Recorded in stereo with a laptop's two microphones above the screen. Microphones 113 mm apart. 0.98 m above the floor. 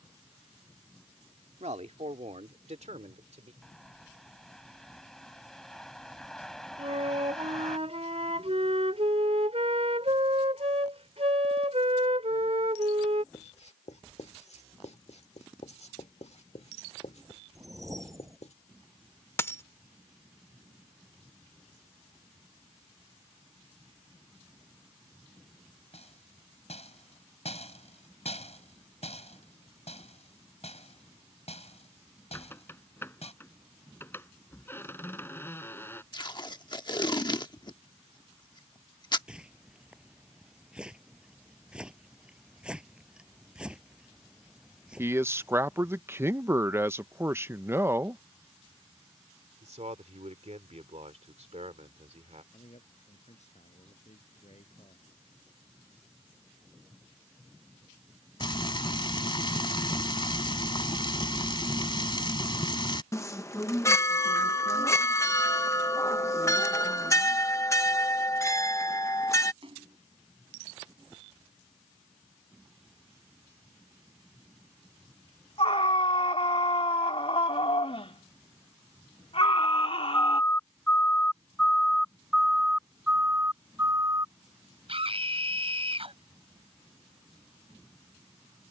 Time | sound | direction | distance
1.6 | a man speaking | 80° right | ?
3.6 | a bird | 5° left (ahead or behind) | ?
6.8 | a flute | 65° right (ahead or behind) | ?
13.3 | writing | 70° left (ahead or behind) | ?
17.6 | a whoosh | 30° right (ahead or behind) | ?
19.4 | a dropped coin | 20° left (ahead or behind) | ?
25.9 | a rattle | 70° left (ahead or behind) | ?
32.3 | a squeak | 20° left (ahead or behind) | ?
36.1 | tape being pulled | 40° left (ahead or behind) | ?
39.3 | a whoosh | 10° right (ahead or behind) | ?
45.0 | a man speaking | 20° right (ahead or behind) | ?
49.6 | a man speaking | 80° right | ?
52.5 | a man speaking | 75° left (ahead or behind) | ?
58.4 | frying | 45° left (ahead or behind) | ?
63.1 | a chime | 25° left (ahead or behind) | ?
69.6 | a splash | 50° right (ahead or behind) | ?
75.6 | a scream | 55° left (ahead or behind) | ?
79.4 | a siren | 25° left (ahead or behind) | ?
84.9 | a scream | 55° right (ahead or behind) | ?